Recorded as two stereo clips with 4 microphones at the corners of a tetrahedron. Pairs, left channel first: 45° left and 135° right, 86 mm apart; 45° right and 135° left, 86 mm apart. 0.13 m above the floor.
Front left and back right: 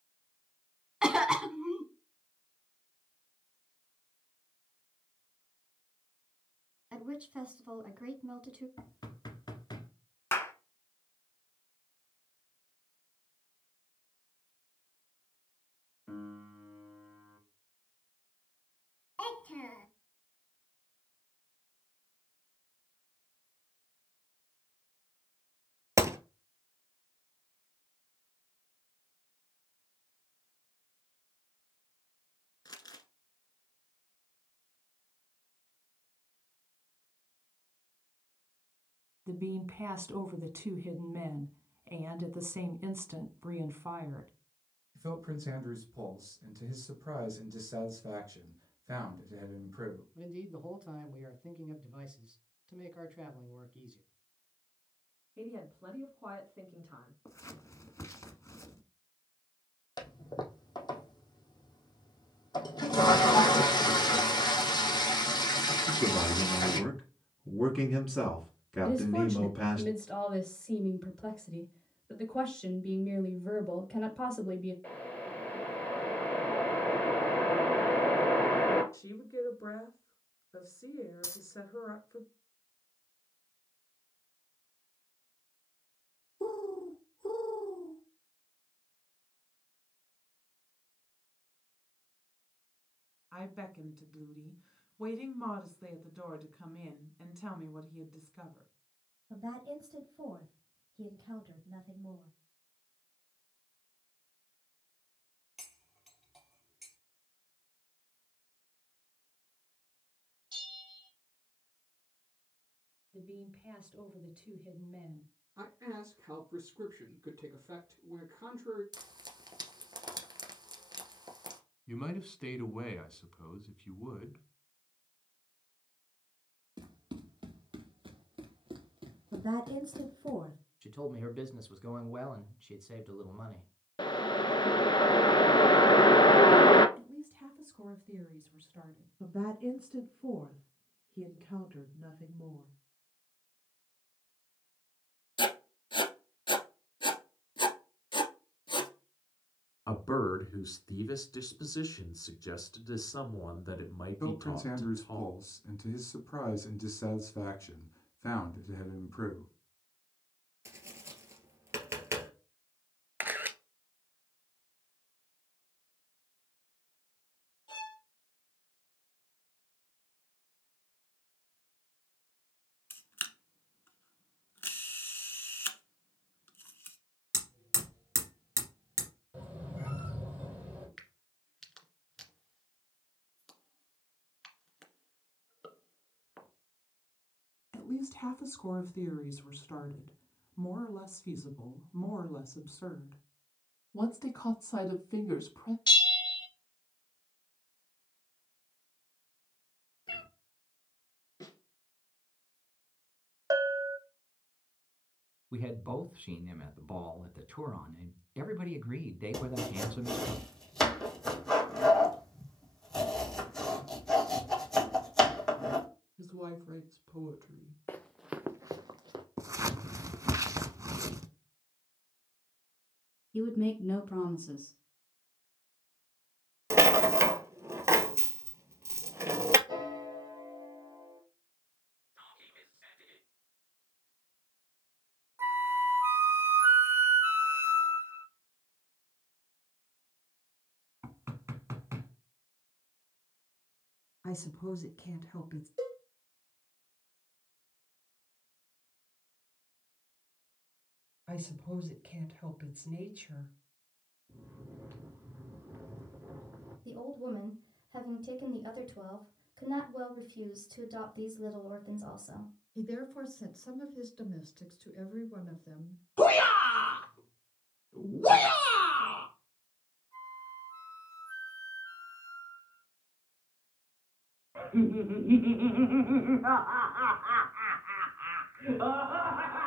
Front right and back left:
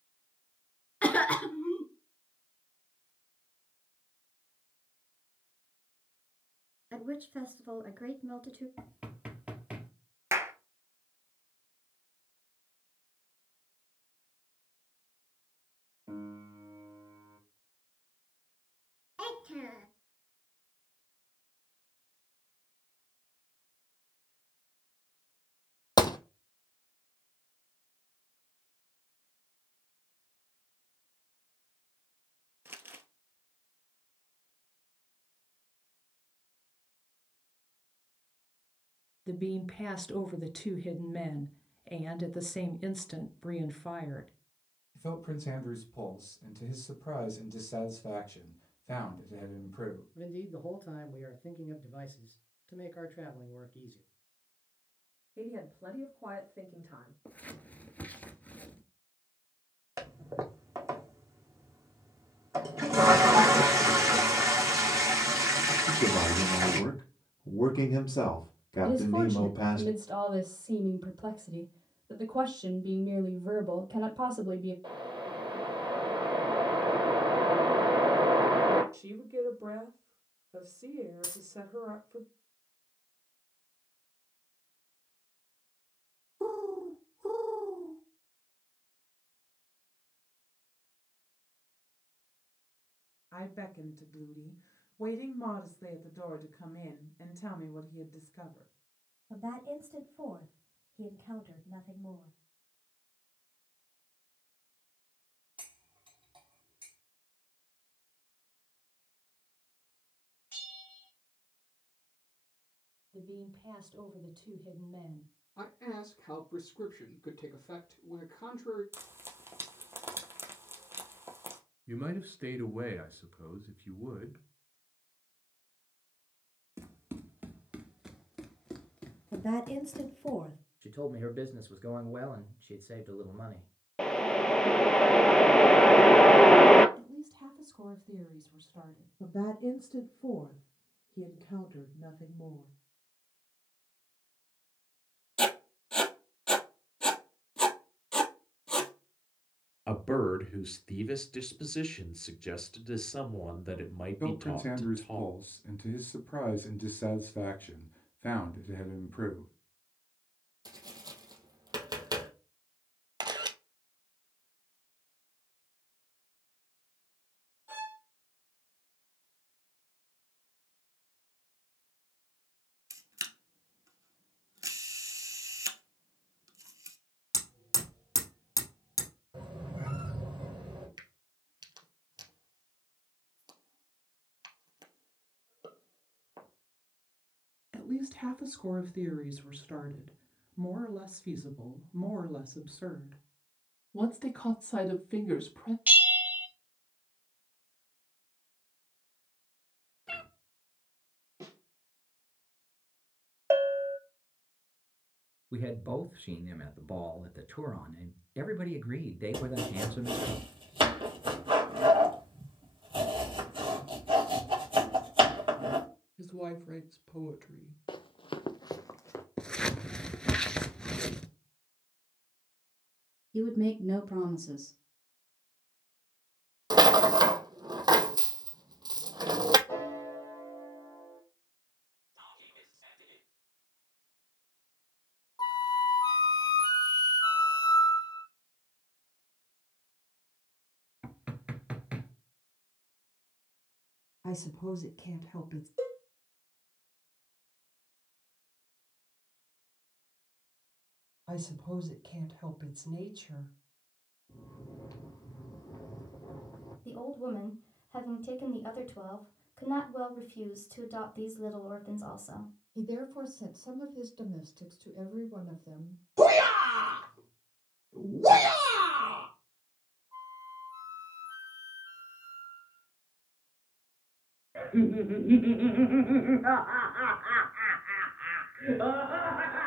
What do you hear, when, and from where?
1.0 s a cough: 75° right, 1.0 m
6.9 s a woman speaking: 175° left, 1.5 m
8.8 s knocking: 65° left, 1.5 m
10.3 s a clap: 90° left, 1.2 m
16.1 s a piano: 130° left, 1.7 m
19.2 s a child speaking: 80° left, 1.1 m
26.0 s a gunshot: 80° right, 0.7 m
32.6 s crumpling: 75° left, 1.3 m
39.3 s a woman speaking: 130° right, 1.3 m
45.0 s a man speaking: 95° right, 3 m
50.1 s a man speaking: 75° right, 1.6 m
55.4 s a woman speaking: 175° left, 1.8 m
57.2 s scissors: 15° left, 1.3 m
60.0 s a toilet flushing: 80° left, 1.8 m
65.8 s a man speaking: 40° right, 2 m
68.8 s a woman speaking: 130° left, 3 m
74.8 s a whoosh: 115° left, 2.5 m
78.9 s a woman speaking: 90° left, 2.5 m
81.2 s a dropped coin: 10° right, 0.6 m
86.4 s a bird: 60° left, 1.5 m
93.3 s a woman speaking: 55° right, 1.9 m
99.3 s a woman speaking: 170° right, 2.5 m
105.6 s cutlery clinking: 135° left, 2.5 m
110.5 s a bell: 110° right, 2.5 m
113.1 s a woman speaking: 150° left, 3.5 m
115.6 s a man speaking: 95° right, 2 m
118.9 s frying: 165° right, 1.5 m
121.9 s a man speaking: 115° left, 1.1 m
126.8 s running footsteps: 170° right, 1.8 m; by 130.3 s 100° right, 2 m
129.3 s a woman speaking: 130° right, 1.9 m
130.8 s a man speaking: 150° left, 1.1 m
134.0 s a whoosh: 35° left, 0.8 m
137.0 s a woman speaking: 160° left, 3 m
139.2 s a woman speaking: 60° right, 2 m
145.4 s writing: 35° left, 1.1 m
149.9 s a man speaking: 35° left, 1.5 m
154.2 s a man speaking: 10° left, 1.4 m
160.7 s tapping: 170° left, 1.8 m
163.2 s a camera shutter: 160° left, 0.6 m
167.7 s a violin: 70° left, 1.3 m
172.9 s a camera shutter: 100° left, 1.1 m
177.3 s hammering: 90° right, 2.5 m
179.3 s a squeak: 155° left, 3 m
181.0 s a crack: 130° left, 1.8 m
187.7 s a woman speaking: 70° left, 1.9 m
193.9 s a woman speaking: 25° left, 1.3 m
195.9 s a bell: 65° left, 1.2 m
200.1 s a cat meowing: 40° left, 0.8 m
201.4 s a snare drum: 85° left, 2 m
203.5 s a bell: 170° right, 0.6 m
205.5 s a man speaking: 175° left, 1.2 m
209.3 s chopping: 130° left, 2.0 m
216.2 s a woman speaking: 140° right, 1.9 m
217.9 s running footsteps: 20° right, 0.8 m; by 219.2 s 105° right, 1.5 m
219.4 s scissors: 120° right, 0.6 m
223.3 s a woman speaking: 110° left, 1.9 m
226.7 s a rattle: 170° left, 0.6 m
229.7 s a piano: 100° right, 3 m
232.2 s whispering: 155° left, 2.0 m
235.4 s a flute: 75° right, 0.7 m
241.0 s knocking: 160° right, 1.1 m
244.2 s a woman speaking: 5° right, 1.9 m
245.8 s a cowbell: 170° right, 1.8 m
251.3 s a woman speaking: 155° left, 3.5 m
254.3 s snoring: 80° right, 2.5 m
256.9 s a woman speaking: 110° right, 3.5 m
262.8 s a woman speaking: 125° left, 3 m
266.2 s a shout: 110° left, 2 m
270.1 s a flute: 95° left, 3 m
274.6 s laughter: 170° right, 1.4 m